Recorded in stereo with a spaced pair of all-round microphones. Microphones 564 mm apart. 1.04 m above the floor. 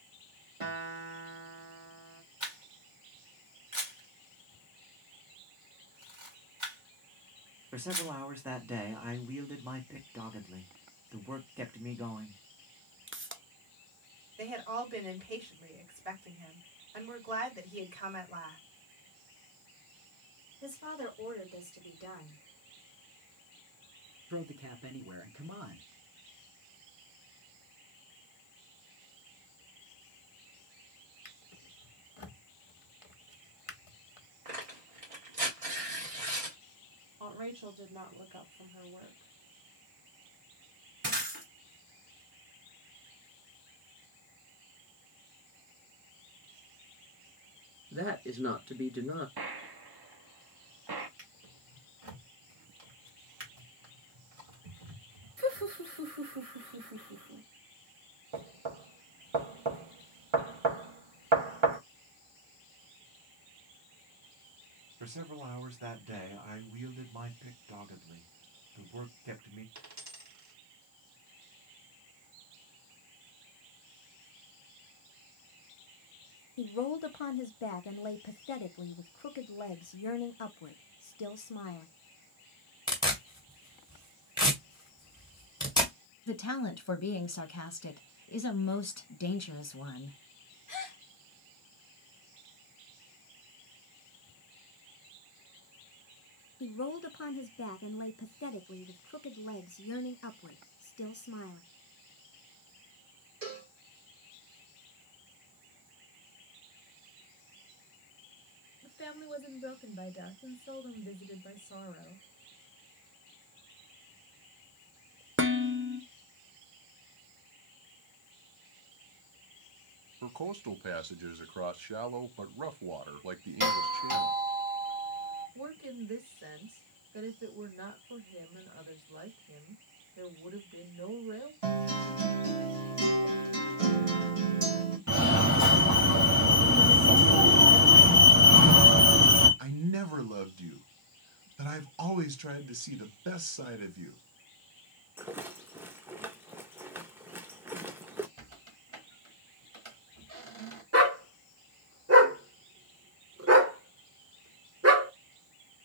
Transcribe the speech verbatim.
For several hours that day, I wielded my pick doggedly. The work kept me going. They had all been impatiently expecting him, and were glad that he had come at last. His father ordered this to be done. Throw the cap anywhere and come on. Aunt Rachel did not look up from her work. That is not to be denied. For several hours that day, I wielded my pick doggedly. The work kept me... He rolled upon his back and lay pathetically with crooked legs yearning upward, still smiling. The talent for being sarcastic is a most dangerous one. He rolled upon his back and lay pathetically with crooked legs yearning upward, still smiling. The family was unbroken by death and seldom visited by sorrow. For coastal passages across shallow but rough water like the English Channel. Work in this sense, that if it were not for him and others like him, there would have been no rail. I never loved you, but I've always tried to see the best side of you.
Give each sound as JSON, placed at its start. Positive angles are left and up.
{"t": 0.6, "sound": "a guitar", "side_deg": -65, "distance_m": 1.9}
{"t": 2.4, "sound": "a camera shutter", "side_deg": -65, "distance_m": 2.0}
{"t": 7.7, "sound": "a man speaking", "side_deg": -5, "distance_m": 1.4}
{"t": 13.1, "sound": "a pop", "side_deg": -25, "distance_m": 0.6}
{"t": 14.4, "sound": "a woman speaking", "side_deg": -80, "distance_m": 3.0}
{"t": 20.6, "sound": "a woman speaking", "side_deg": -75, "distance_m": 2.5}
{"t": 24.3, "sound": "a man speaking", "side_deg": -30, "distance_m": 0.9}
{"t": 31.2, "sound": "a drawer", "side_deg": 65, "distance_m": 0.9}
{"t": 34.5, "sound": "tearing paper", "side_deg": -80, "distance_m": 1.9}
{"t": 37.2, "sound": "a woman speaking", "side_deg": -45, "distance_m": 1.2}
{"t": 41.0, "sound": "breaking glass", "side_deg": -70, "distance_m": 3.0}
{"t": 47.9, "sound": "a woman speaking", "side_deg": -20, "distance_m": 1.2}
{"t": 49.4, "sound": "a gunshot", "side_deg": -45, "distance_m": 0.6}
{"t": 51.2, "sound": "a drawer", "side_deg": -85, "distance_m": 2.0}
{"t": 55.4, "sound": "laughter", "side_deg": -75, "distance_m": 1.5}
{"t": 58.3, "sound": "knocking", "side_deg": -55, "distance_m": 1.0}
{"t": 65.0, "sound": "a man speaking", "side_deg": -50, "distance_m": 1.4}
{"t": 69.8, "sound": "a dropped coin", "side_deg": -30, "distance_m": 1.4}
{"t": 76.6, "sound": "a woman speaking", "side_deg": 65, "distance_m": 0.6}
{"t": 82.9, "sound": "tearing paper", "side_deg": 5, "distance_m": 1.9}
{"t": 86.3, "sound": "a woman speaking", "side_deg": 30, "distance_m": 0.7}
{"t": 90.7, "sound": "a gasp", "side_deg": 35, "distance_m": 0.8}
{"t": 96.6, "sound": "a woman speaking", "side_deg": 25, "distance_m": 0.7}
{"t": 103.4, "sound": "a cowbell", "side_deg": -80, "distance_m": 1.9}
{"t": 108.8, "sound": "a woman speaking", "side_deg": 20, "distance_m": 1.1}
{"t": 115.4, "sound": "dishes clattering", "side_deg": -20, "distance_m": 0.8}
{"t": 120.2, "sound": "a man speaking", "side_deg": -55, "distance_m": 0.7}
{"t": 123.6, "sound": "a doorbell", "side_deg": -65, "distance_m": 2.0}
{"t": 125.5, "sound": "a woman speaking", "side_deg": -45, "distance_m": 1.2}
{"t": 131.6, "sound": "a guitar", "side_deg": -90, "distance_m": 1.9}
{"t": 135.1, "sound": "a fire alarm", "side_deg": -30, "distance_m": 2.0}
{"t": 139.6, "sound": "a man speaking", "side_deg": -50, "distance_m": 1.0}
{"t": 145.2, "sound": "a rattle", "side_deg": -5, "distance_m": 0.5}
{"t": 148.4, "sound": "a squeak", "side_deg": -55, "distance_m": 1.3}
{"t": 150.9, "sound": "a dog barking", "side_deg": -25, "distance_m": 0.8}